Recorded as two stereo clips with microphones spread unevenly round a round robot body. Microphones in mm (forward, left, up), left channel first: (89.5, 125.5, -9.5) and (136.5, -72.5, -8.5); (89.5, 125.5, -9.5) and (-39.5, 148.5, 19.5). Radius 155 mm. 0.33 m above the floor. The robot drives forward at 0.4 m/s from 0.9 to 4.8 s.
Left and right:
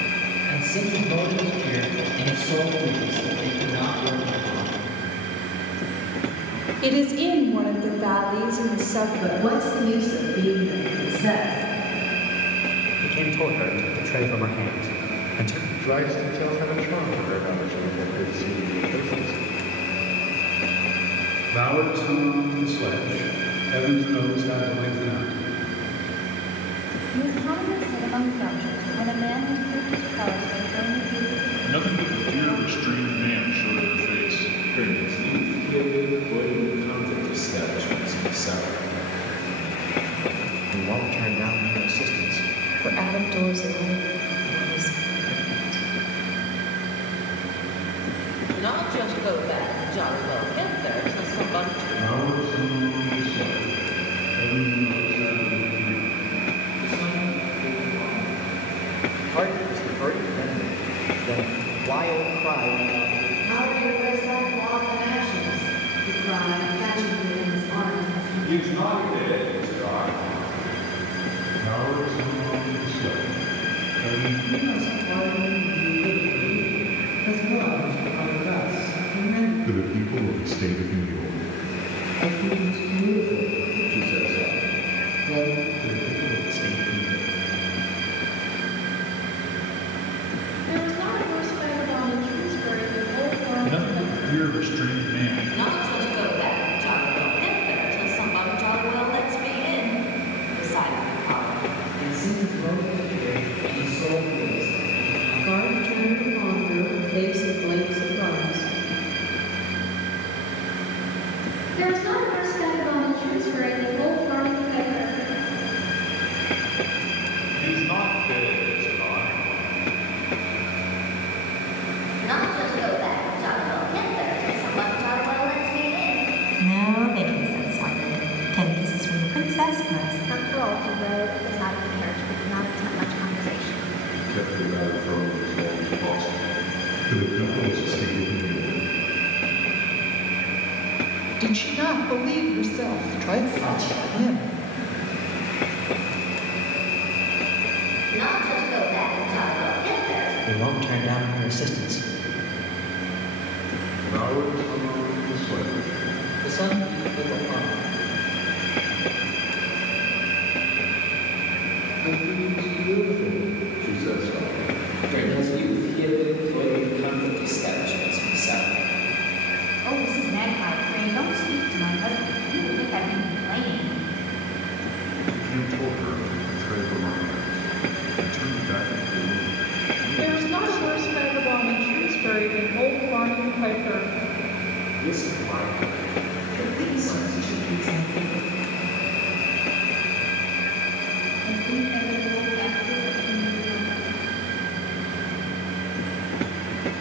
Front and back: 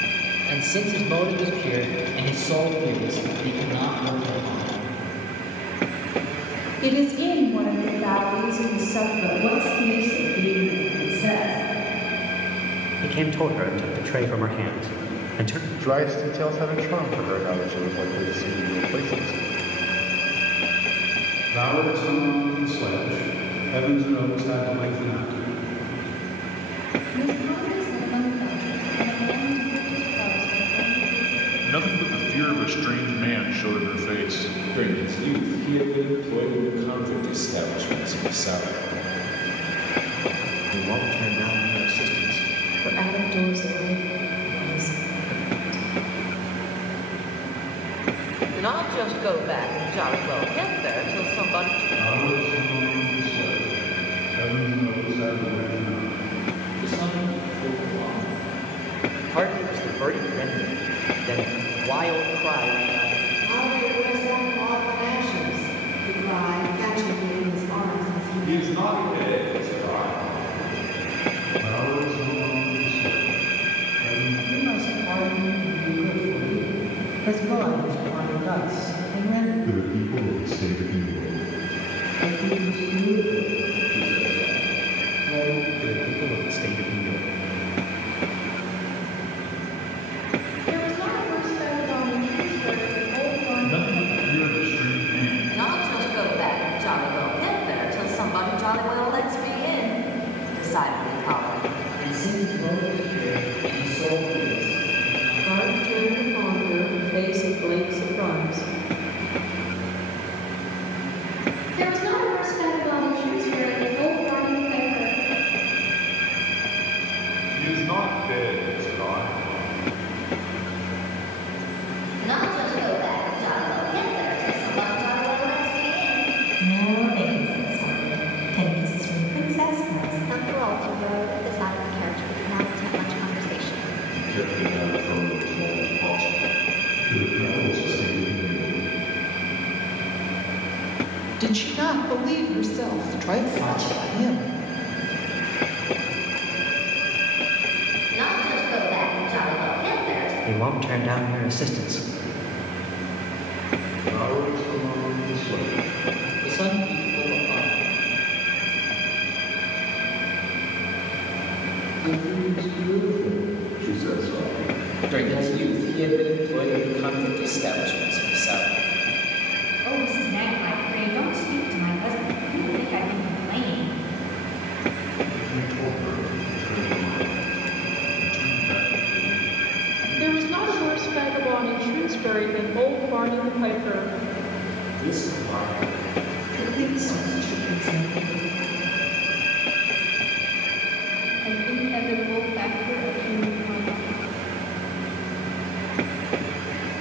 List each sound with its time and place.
0.5 s a man speaking: 115° left, 1.0 m; by 4.8 s 160° left, 2 m
6.8 s a woman speaking: 35° right, 0.9 m
9.2 s a woman speaking: 140° right, 2.5 m
13.0 s a man speaking: 65° left, 0.9 m
15.7 s a man speaking: 100° left, 1.2 m
21.5 s a man speaking: 115° right, 1.2 m
27.1 s a woman speaking: 5° left, 1.8 m
31.6 s a man speaking: 65° left, 1.4 m
34.8 s a man speaking: 160° left, 1.5 m
40.7 s a man speaking: 145° right, 0.8 m
42.8 s a woman speaking: straight ahead, 0.9 m
48.5 s a woman speaking: 75° left, 1.1 m
52.0 s a man speaking: 105° left, 2 m
56.8 s a man speaking: 175° right, 2.5 m
59.3 s a man speaking: 60° left, 0.9 m
63.5 s a woman speaking: 150° left, 3 m
68.4 s a man speaking: 155° left, 3 m
71.6 s a man speaking: 115° right, 1.5 m
74.5 s a man speaking: 100° left, 2.5 m
79.7 s a man speaking: 115° right, 1.4 m
82.2 s a man speaking: 140° right, 2 m
85.8 s a man speaking: 90° left, 1.4 m
90.7 s a woman speaking: 65° right, 1.4 m
93.6 s a man speaking: 60° right, 1.2 m
95.5 s a woman speaking: 55° left, 2.0 m
102.0 s a man speaking: 145° right, 2.5 m
105.4 s a woman speaking: 115° left, 1.3 m
111.8 s a woman speaking: 160° left, 3.5 m
117.6 s a man speaking: 95° left, 1.6 m
122.2 s a woman speaking: 165° right, 2 m
126.6 s a woman speaking: 10° left, 2 m
130.3 s a woman speaking: 160° left, 0.8 m
134.1 s a man speaking: 145° left, 3 m
137.1 s a man speaking: 140° right, 1.7 m
141.4 s a woman speaking: 25° left, 1.0 m
143.5 s a man speaking: 135° left, 3.5 m
148.1 s a woman speaking: 130° left, 4 m
150.5 s a man speaking: 75° left, 1.4 m
154.1 s a man speaking: 145° right, 0.9 m
156.4 s a man speaking: 60° left, 1.3 m
162.0 s a man speaking: 105° left, 3.5 m
165.1 s a man speaking: 70° left, 2 m
169.8 s a woman speaking: 150° right, 1.3 m
175.3 s a man speaking: 5° right, 1.9 m
180.2 s a woman speaking: 140° left, 0.9 m
185.0 s a man speaking: 175° right, 3 m
186.5 s a woman speaking: 135° left, 3.5 m
191.4 s a woman speaking: 80° left, 1.9 m